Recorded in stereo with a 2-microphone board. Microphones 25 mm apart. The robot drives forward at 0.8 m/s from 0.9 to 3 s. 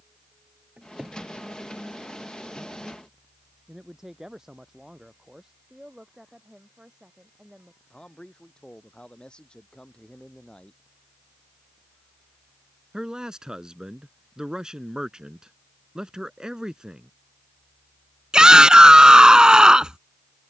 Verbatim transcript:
And it would take ever so much longer, of course. Theo looked up at him for a second and then looked. Tom briefly told of how the message had come to him in the night. Her last husband, the Russian merchant, left her everything. Get off!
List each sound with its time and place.
0.8 s a cupboard door: 40° right (ahead or behind); by 1.2 s 35° right (ahead or behind)
3.7 s a man speaking: 20° right (ahead or behind)
5.7 s a woman speaking: 30° right (ahead or behind)
7.9 s a man speaking: 35° left (ahead or behind)
12.9 s a man speaking: 30° right (ahead or behind)
18.3 s a shout: 30° right (ahead or behind)